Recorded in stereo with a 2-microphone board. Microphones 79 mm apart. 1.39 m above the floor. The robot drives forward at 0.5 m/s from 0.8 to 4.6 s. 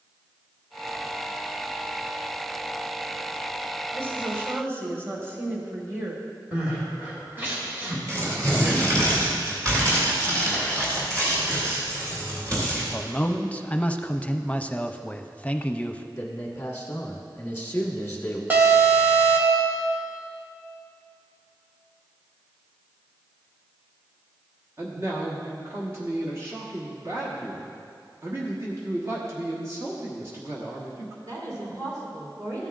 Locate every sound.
3.9 s a woman speaking: 25° right (ahead or behind), 2 m; by 6.2 s 30° right (ahead or behind), 1.8 m
6.5 s crying: 25° right (ahead or behind), 2.5 m
8.1 s tearing paper: 45° right (ahead or behind), 2.5 m
12.9 s a man speaking: 20° left (ahead or behind), 0.5 m
16.2 s a man speaking: 25° left (ahead or behind), 1.7 m
18.5 s an alarm: 25° right (ahead or behind), 1.3 m
24.8 s a man speaking: 35° right (ahead or behind), 1.3 m
31.3 s a woman speaking: 50° right (ahead or behind), 2.5 m